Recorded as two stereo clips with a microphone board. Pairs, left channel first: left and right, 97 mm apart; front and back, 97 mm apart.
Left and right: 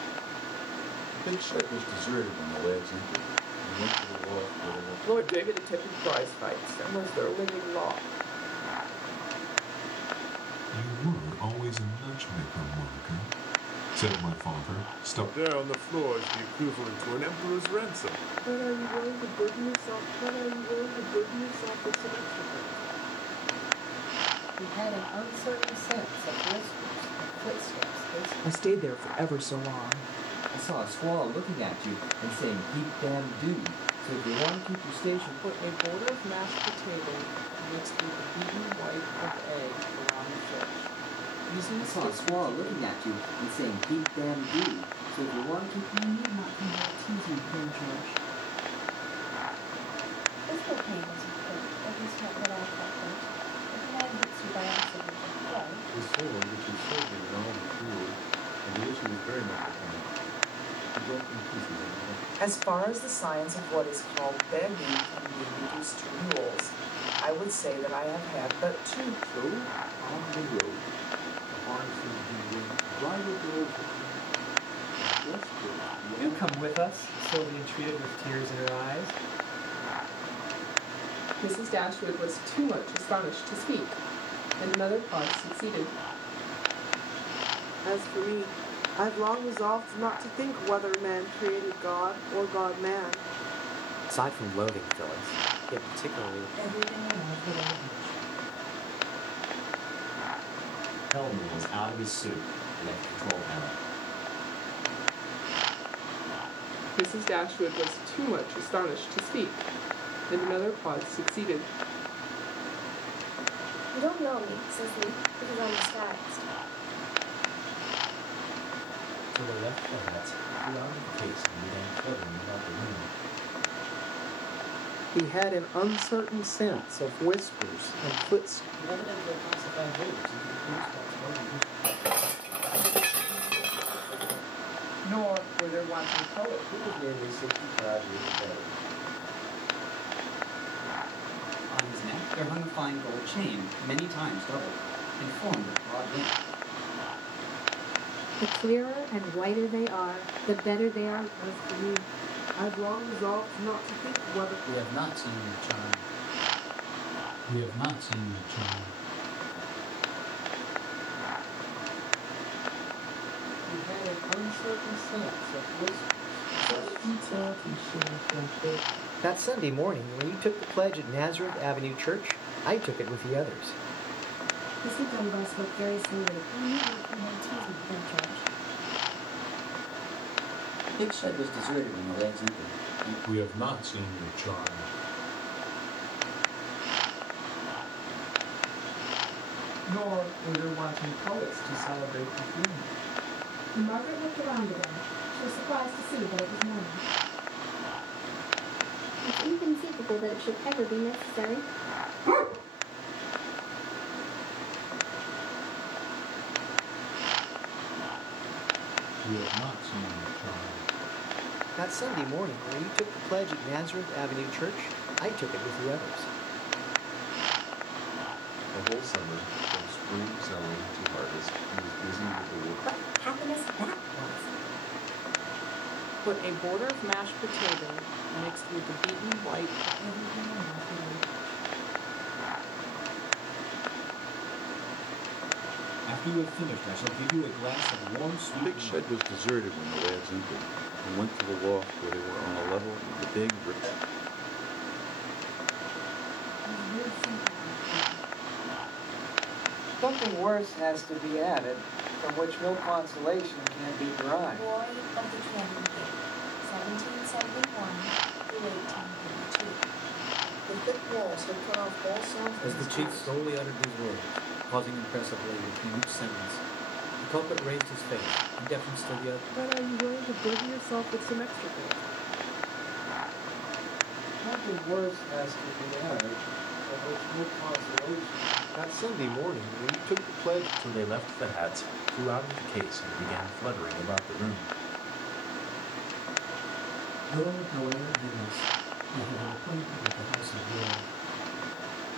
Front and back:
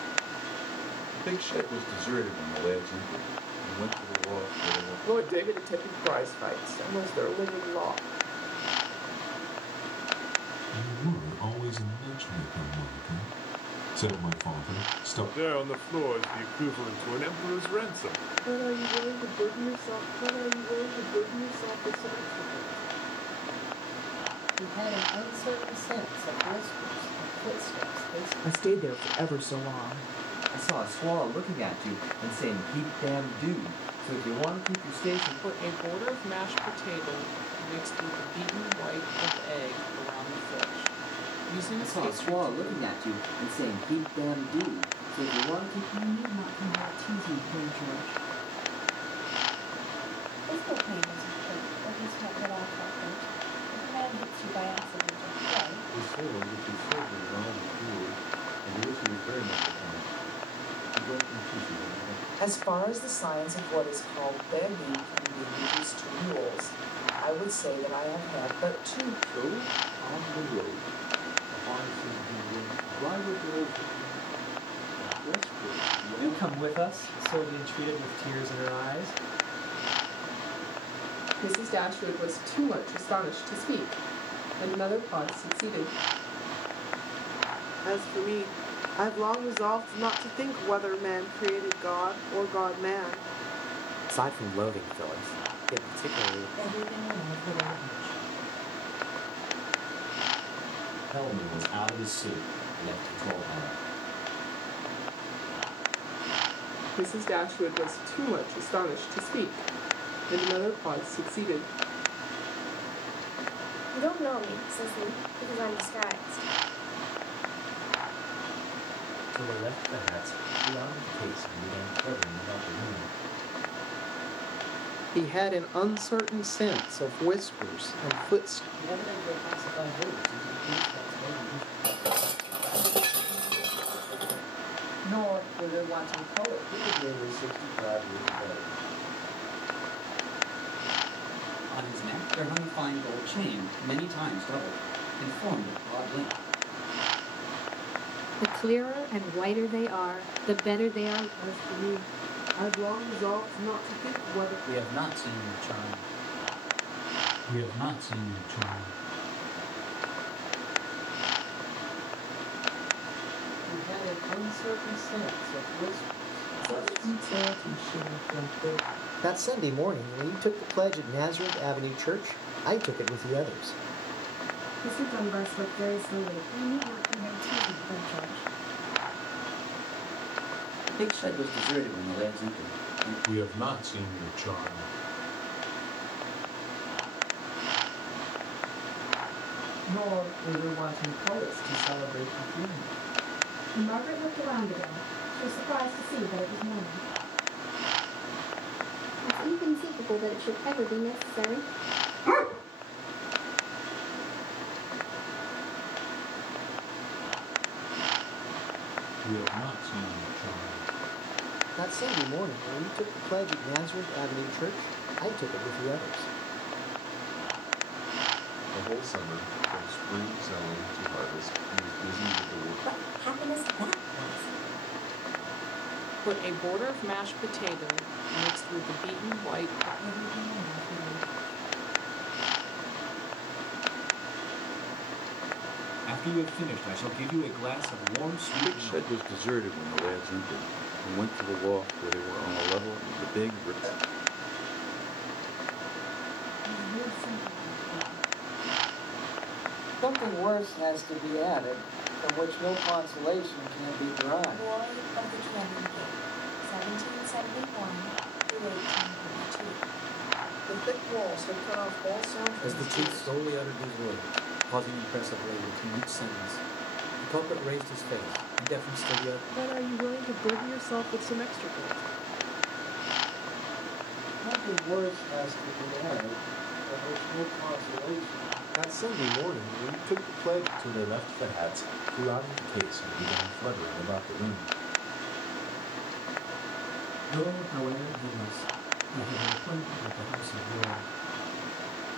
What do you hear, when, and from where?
1.1 s a man speaking: 105° left, 1.9 m
5.1 s a woman speaking: 145° left, 1.1 m
10.7 s a man speaking: 5° left, 2 m
15.3 s a man speaking: 60° right, 0.9 m
18.4 s a woman speaking: 60° left, 1.2 m
20.2 s a woman speaking: 40° left, 1.2 m
24.6 s a woman speaking: 165° left, 2.5 m
28.4 s a woman speaking: 15° right, 0.9 m
30.5 s a woman speaking: 105° right, 1.6 m
35.4 s a woman speaking: 85° right, 1.5 m
41.8 s a woman speaking: 130° left, 3 m
45.9 s a woman speaking: 165° left, 3.5 m
50.5 s a woman speaking: 145° right, 8 m
55.9 s a man speaking: straight ahead, 1.6 m
62.4 s a woman speaking: 25° left, 2 m
69.2 s a man speaking: 150° left, 3 m
76.2 s a man speaking: 160° left, 2.5 m
81.4 s a woman speaking: 140° right, 2 m
87.8 s a woman speaking: 105° right, 0.8 m
94.1 s a man speaking: 170° left, 0.8 m
96.6 s a woman speaking: 150° right, 7 m
101.1 s a man speaking: 170° left, 3 m
107.0 s a woman speaking: 155° right, 1.1 m
113.9 s a woman speaking: 60° right, 1.8 m
119.3 s a man speaking: 120° right, 6 m
125.2 s a woman speaking: 80° left, 0.8 m
128.8 s a man speaking: 130° right, 6.5 m
131.8 s dishes clattering: 160° right, 1.2 m
135.0 s a woman speaking: 165° right, 2.5 m
136.7 s a man speaking: 150° right, 6 m
141.7 s a man speaking: 160° right, 4.5 m
148.4 s a woman speaking: 85° left, 0.8 m
151.4 s a woman speaking: 160° right, 4 m
154.7 s a man speaking: 125° left, 2.5 m
157.5 s a man speaking: 120° left, 3.5 m
163.7 s a woman speaking: 130° right, 4.5 m
166.6 s a woman speaking: 125° right, 6.5 m
169.2 s a man speaking: 155° right, 1.2 m
174.8 s a woman speaking: 110° right, 4.5 m
176.5 s a woman speaking: 80° left, 2 m
180.9 s a man speaking: 105° right, 2 m
183.2 s a man speaking: 130° left, 3 m
189.9 s a woman speaking: 165° right, 5 m
193.8 s a woman speaking: 135° right, 3.5 m
199.2 s a woman speaking: 160° left, 1.5 m
202.3 s a dog barking: 80° right, 1.5 m
209.2 s a man speaking: 125° right, 6.5 m
211.8 s a man speaking: 5° right, 1.1 m
218.7 s a man speaking: 130° left, 2 m
222.8 s a woman speaking: 165° left, 3 m
226.2 s a woman speaking: 85° right, 1.0 m
230.0 s a woman speaking: 120° right, 7.5 m
236.1 s a man speaking: 95° right, 3 m
238.5 s a man speaking: 140° right, 0.7 m
243.8 s a cowbell: 150° right, 5.5 m
246.7 s a woman speaking: 165° right, 4 m
250.0 s a man speaking: 10° left, 2 m
254.4 s a woman speaking: 140° right, 3 m
260.7 s a woman speaking: 80° right, 2 m
262.6 s a man speaking: 155° left, 1.6 m
269.5 s a woman speaking: 85° left, 0.8 m
274.4 s a man speaking: 140° right, 4 m
278.8 s a man speaking: 145° right, 1.4 m
280.8 s a man speaking: 175° left, 1.9 m
287.3 s a man speaking: 115° right, 5.5 m